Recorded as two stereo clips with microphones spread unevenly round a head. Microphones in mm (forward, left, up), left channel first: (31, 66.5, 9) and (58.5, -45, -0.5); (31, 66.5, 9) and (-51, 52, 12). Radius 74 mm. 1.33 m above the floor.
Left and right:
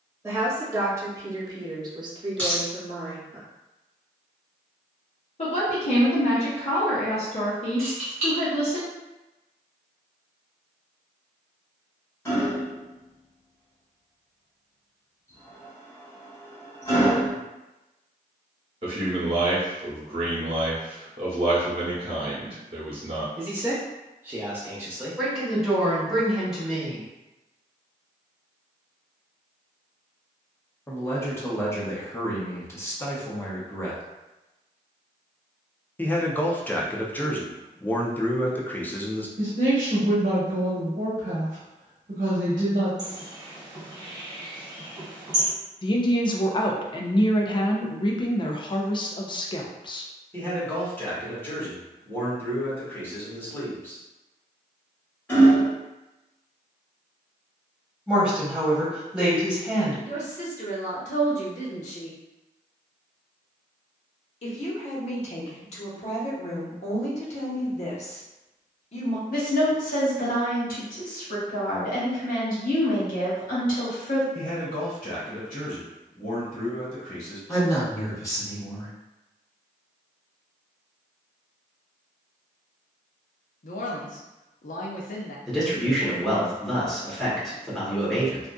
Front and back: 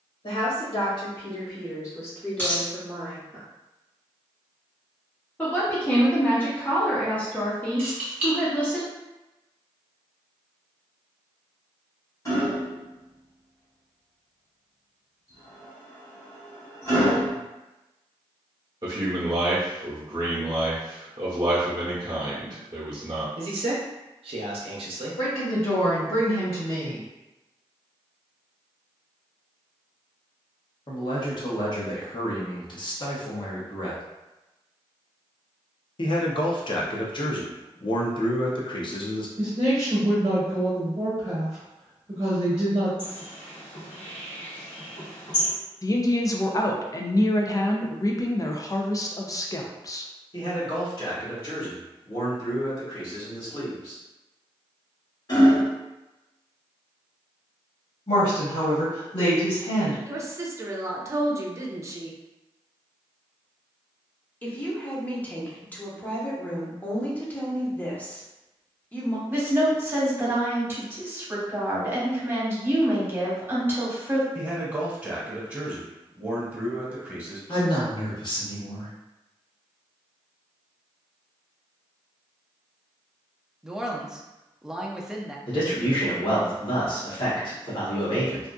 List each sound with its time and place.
0.2 s a woman speaking: 10° right, 1.4 m; by 3.4 s 125° right, 0.7 m
2.4 s a dropped coin: 55° left, 1.4 m
5.4 s a woman speaking: 80° left, 0.9 m
7.8 s keys jangling: 130° right, 1.0 m
12.2 s hammering: 50° left, 1.8 m
18.8 s a man speaking: 115° right, 0.7 m
23.4 s a man speaking: 150° right, 0.6 m
25.2 s a woman speaking: 15° left, 1.3 m
30.9 s a man speaking: 40° left, 1.0 m
36.0 s a man speaking: 30° left, 0.6 m
39.4 s a woman speaking: 115° right, 0.8 m
43.0 s a bird: 25° right, 1.7 m
45.8 s a woman speaking: 60° left, 0.5 m
50.3 s a man speaking: 35° left, 1.6 m
55.3 s hammering: 35° left, 1.6 m
58.1 s a woman speaking: 5° left, 1.4 m
60.0 s a woman speaking: 135° left, 0.7 m
64.4 s a woman speaking: 80° left, 1.0 m
69.3 s a woman speaking: 125° left, 1.2 m
74.3 s a man speaking: 115° left, 1.3 m
77.5 s a man speaking: 40° left, 1.0 m
83.6 s a man speaking: 105° left, 0.6 m
85.5 s a man speaking: 20° left, 1.1 m